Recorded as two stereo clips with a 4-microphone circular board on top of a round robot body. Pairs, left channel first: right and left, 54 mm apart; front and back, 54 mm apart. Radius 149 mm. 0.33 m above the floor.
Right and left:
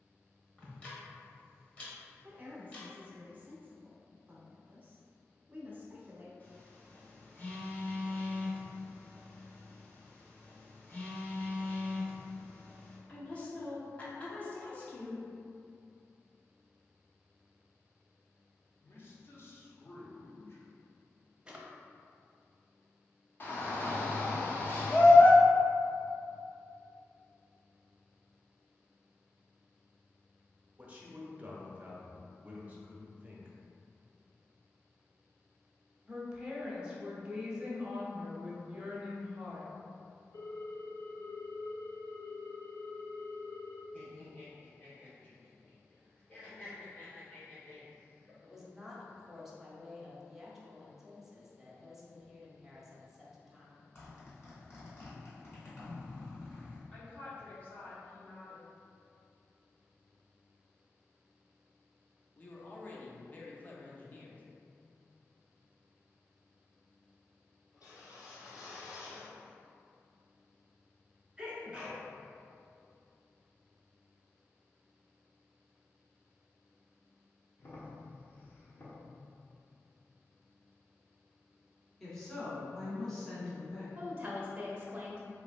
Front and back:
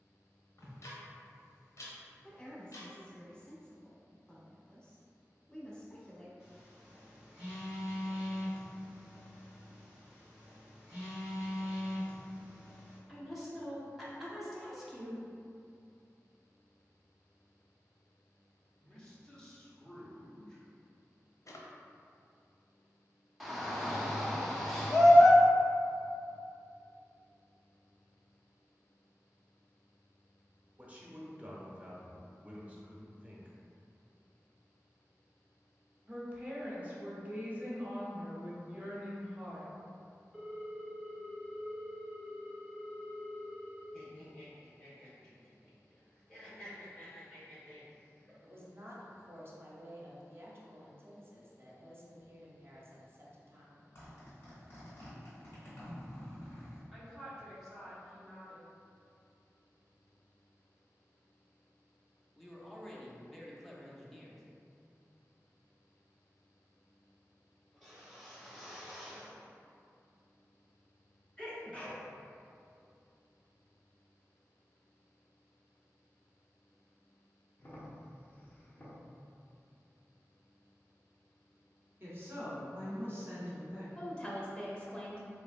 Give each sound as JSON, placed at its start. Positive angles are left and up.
{"t": 0.6, "sound": "ticking", "azimuth_deg": -30, "distance_m": 1.4}
{"t": 2.2, "sound": "a woman speaking", "azimuth_deg": 65, "distance_m": 1.1}
{"t": 6.4, "sound": "a phone buzzing", "azimuth_deg": -120, "distance_m": 1.4}
{"t": 13.1, "sound": "a woman speaking", "azimuth_deg": -100, "distance_m": 1.3}
{"t": 18.8, "sound": "a man speaking", "azimuth_deg": -75, "distance_m": 1.1}
{"t": 21.5, "sound": "a drawer", "azimuth_deg": 15, "distance_m": 0.6}
{"t": 23.4, "sound": "a shout", "azimuth_deg": -90, "distance_m": 1.2}
{"t": 30.8, "sound": "a man speaking", "azimuth_deg": 135, "distance_m": 1.0}
{"t": 36.1, "sound": "a woman speaking", "azimuth_deg": 150, "distance_m": 1.1}
{"t": 40.3, "sound": "a ringtone", "azimuth_deg": -90, "distance_m": 0.8}
{"t": 43.9, "sound": "laughter", "azimuth_deg": -65, "distance_m": 1.9}
{"t": 48.4, "sound": "a woman speaking", "azimuth_deg": 170, "distance_m": 1.1}
{"t": 54.0, "sound": "a zipper", "azimuth_deg": -45, "distance_m": 1.8}
{"t": 56.9, "sound": "a woman speaking", "azimuth_deg": -80, "distance_m": 1.5}
{"t": 62.4, "sound": "a man speaking", "azimuth_deg": -85, "distance_m": 0.9}
{"t": 67.7, "sound": "a whoosh", "azimuth_deg": -70, "distance_m": 1.8}
{"t": 71.4, "sound": "a sneeze", "azimuth_deg": 40, "distance_m": 1.5}
{"t": 77.6, "sound": "a crack", "azimuth_deg": -50, "distance_m": 0.9}
{"t": 82.0, "sound": "a woman speaking", "azimuth_deg": -170, "distance_m": 1.7}
{"t": 84.0, "sound": "a woman speaking", "azimuth_deg": 60, "distance_m": 0.8}